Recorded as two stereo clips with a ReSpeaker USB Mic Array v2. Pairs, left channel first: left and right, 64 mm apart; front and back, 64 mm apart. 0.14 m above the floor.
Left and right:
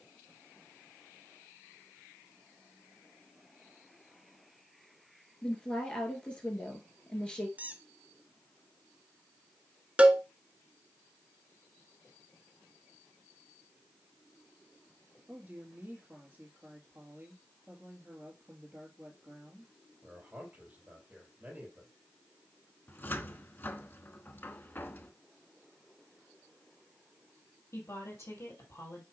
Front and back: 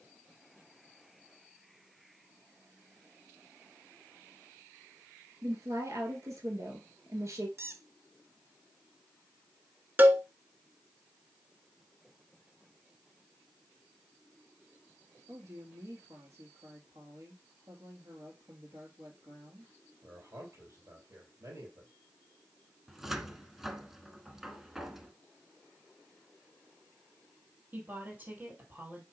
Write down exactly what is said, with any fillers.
Then fly out of this window in the shape "Oh, dear me, Flossie," cried Polly, puzzling her up from the dark, wet ground. "There are hunters about here, many of them." He bought a ticket. Apologized.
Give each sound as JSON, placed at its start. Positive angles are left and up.
{"t": 5.4, "sound": "a woman speaking", "azimuth_deg": 165, "distance_m": 2.5}
{"t": 7.6, "sound": "a squeak", "azimuth_deg": -145, "distance_m": 0.6}
{"t": 10.0, "sound": "a cowbell", "azimuth_deg": -145, "distance_m": 0.9}
{"t": 15.3, "sound": "a woman speaking", "azimuth_deg": -150, "distance_m": 3.0}
{"t": 20.0, "sound": "a man speaking", "azimuth_deg": -145, "distance_m": 3.5}
{"t": 22.9, "sound": "a cupboard door", "azimuth_deg": 100, "distance_m": 0.8}
{"t": 27.7, "sound": "a woman speaking", "azimuth_deg": 120, "distance_m": 4.0}